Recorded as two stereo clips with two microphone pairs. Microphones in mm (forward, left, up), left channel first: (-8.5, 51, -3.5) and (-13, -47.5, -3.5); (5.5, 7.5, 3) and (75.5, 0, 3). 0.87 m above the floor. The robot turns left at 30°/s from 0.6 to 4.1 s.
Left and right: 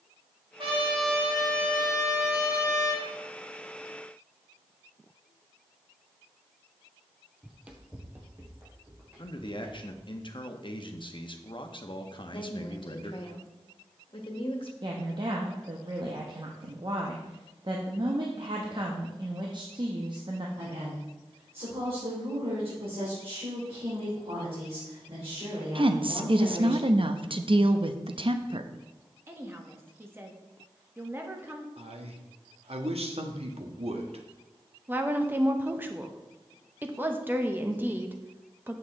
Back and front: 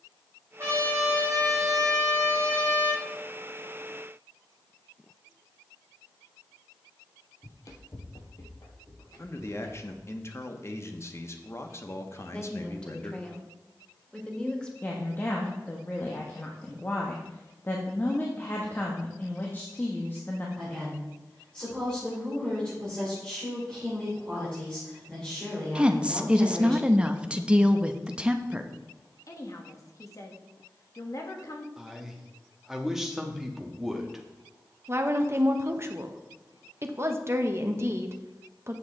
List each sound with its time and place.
0.6 s a trumpet: 55° right, 4 m; by 3.0 s 130° right, 4 m
7.4 s running footsteps: 170° right, 1.1 m; by 10.2 s 155° right, 4.5 m
9.2 s a man speaking: 125° left, 0.9 m
12.3 s a woman speaking: 100° left, 1.5 m
14.8 s a woman speaking: 125° right, 1.0 m
20.6 s a woman speaking: 110° right, 3 m
25.8 s a woman speaking: 75° right, 0.7 m
29.3 s a woman speaking: 155° right, 1.3 m
31.8 s a man speaking: 90° right, 1.2 m
34.9 s a woman speaking: 30° right, 0.9 m